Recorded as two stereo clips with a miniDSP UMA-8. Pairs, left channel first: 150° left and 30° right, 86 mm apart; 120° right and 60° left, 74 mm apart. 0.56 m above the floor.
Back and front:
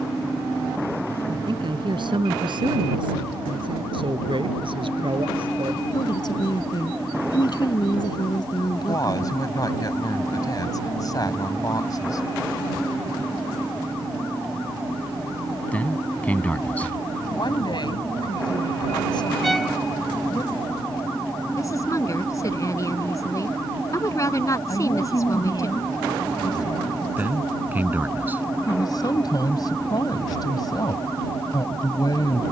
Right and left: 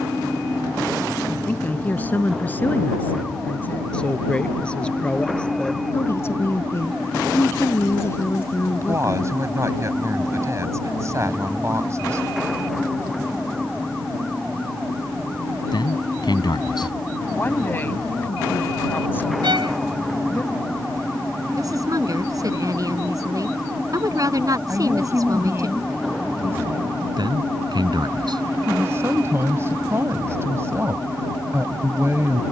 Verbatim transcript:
I think I hear someone pursuing us. So great, this is progress, but... Oh, but it's a really thing. Anything means a really thing. Claus, who had not yet learned the dance, sat on boxes. Then came darkness. One day, Missus Munger, said Annie uneasily, I would rather not see Missus Wilmington. Then came darkness. He was sometimes surprised himself at the way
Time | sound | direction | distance
1.3 | a woman speaking | 55° right | ?
3.9 | a man speaking | 45° right | ?
5.9 | a woman speaking | 175° right | ?
8.9 | a woman speaking | 110° left | ?
15.7 | a man speaking | 135° right | ?
17.3 | a woman speaking | 175° left | ?
19.4 | a violin | 60° left | ?
21.6 | a woman speaking | 100° left | ?
24.7 | a woman speaking | 115° left | ?
27.2 | a man speaking | 40° left | ?
28.7 | a woman speaking | 115° left | ?